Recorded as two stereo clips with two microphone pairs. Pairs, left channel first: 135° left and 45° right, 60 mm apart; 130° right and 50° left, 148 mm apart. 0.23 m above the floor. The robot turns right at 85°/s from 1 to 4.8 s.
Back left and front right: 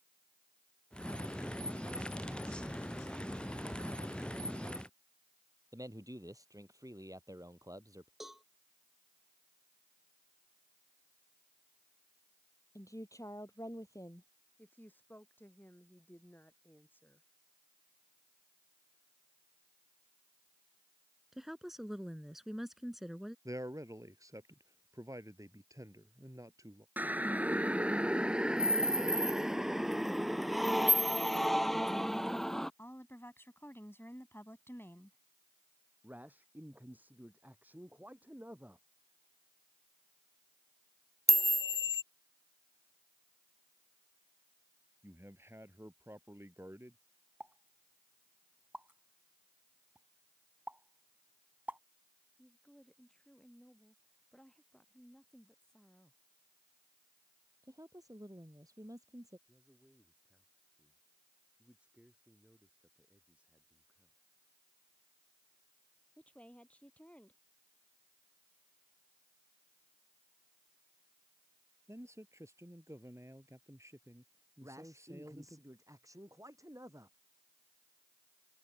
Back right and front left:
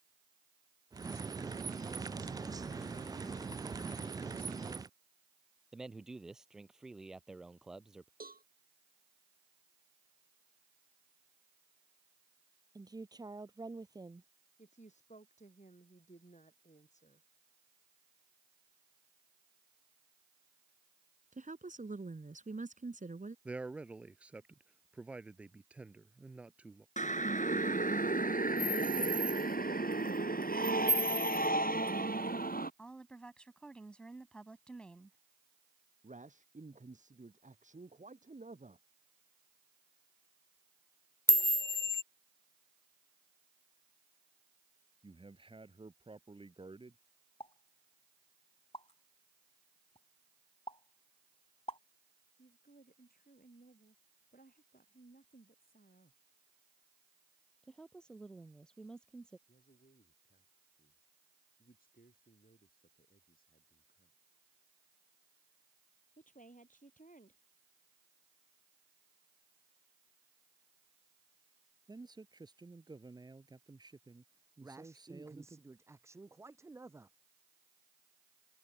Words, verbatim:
The men who do this drink freely at their own clubs or... And you, child, run within. If you spoke to him, he did not answer. To help us a little in this, we must consider what... They are readily accepted, provided they be tender and not too long. All LibriVox recordings are in the public domain. Rash, inconsiderate action, quite another. You have had her properly guarded? He is good and true and noble, but I have brought him nothing but sorrow. To help us a little in this, we must consider... He has a way with tapestry. You would scarcely notice that the edges had been cut. Which way had she turned? Then Sir Tristram and Gouvernail gat them shipping, and Rash, so sailed inconsiderate into... action, quite another.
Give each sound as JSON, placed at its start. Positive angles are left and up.
{"t": 5.7, "sound": "a man speaking", "azimuth_deg": -35}
{"t": 8.2, "sound": "a cowbell", "azimuth_deg": 40}
{"t": 12.8, "sound": "a woman speaking", "azimuth_deg": 115}
{"t": 14.6, "sound": "a woman speaking", "azimuth_deg": -170}
{"t": 21.3, "sound": "a woman speaking", "azimuth_deg": 40}
{"t": 23.4, "sound": "a man speaking", "azimuth_deg": -30}
{"t": 27.0, "sound": "a siren", "azimuth_deg": -105}
{"t": 32.8, "sound": "a woman speaking", "azimuth_deg": 150}
{"t": 36.0, "sound": "a man speaking", "azimuth_deg": 15}
{"t": 41.3, "sound": "a chime", "azimuth_deg": -55}
{"t": 45.0, "sound": "a man speaking", "azimuth_deg": -5}
{"t": 47.4, "sound": "a pop", "azimuth_deg": -95}
{"t": 52.4, "sound": "a woman speaking", "azimuth_deg": -145}
{"t": 57.6, "sound": "a woman speaking", "azimuth_deg": -45}
{"t": 59.5, "sound": "a man speaking", "azimuth_deg": -115}
{"t": 66.2, "sound": "a woman speaking", "azimuth_deg": -160}
{"t": 71.9, "sound": "a man speaking", "azimuth_deg": -10}
{"t": 74.6, "sound": "a man speaking", "azimuth_deg": -20}